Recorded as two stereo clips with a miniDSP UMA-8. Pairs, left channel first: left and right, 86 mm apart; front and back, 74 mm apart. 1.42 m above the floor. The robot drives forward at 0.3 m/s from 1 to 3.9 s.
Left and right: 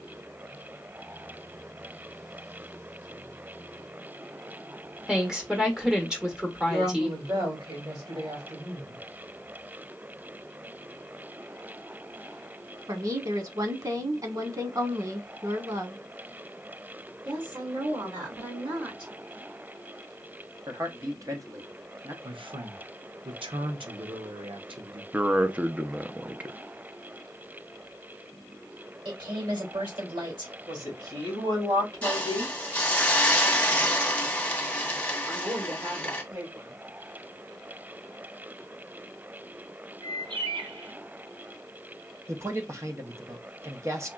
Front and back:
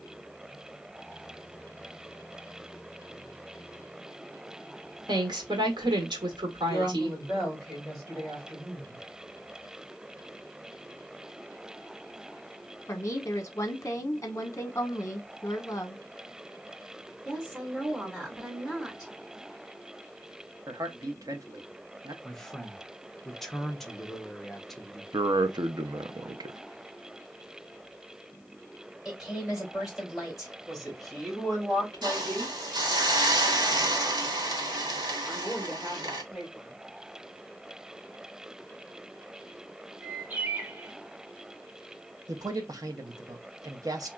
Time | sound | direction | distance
5.1 | a woman speaking | 170° right | 1.4 m
6.7 | a woman speaking | 95° right | 3 m
12.9 | a woman speaking | 50° right | 1.0 m
17.2 | a woman speaking | 100° right | 3 m
20.7 | a man speaking | 140° right | 1.0 m
22.2 | a man speaking | 85° right | 0.8 m
25.1 | a man speaking | 165° right | 0.5 m
29.1 | a woman speaking | 95° right | 3 m
30.7 | a woman speaking | 90° right | 3 m
32.0 | a hiss | 165° left | 1.0 m
35.2 | a woman speaking | 95° right | 1.9 m
40.0 | a bird | 115° right | 0.7 m
42.3 | a man speaking | 145° right | 0.8 m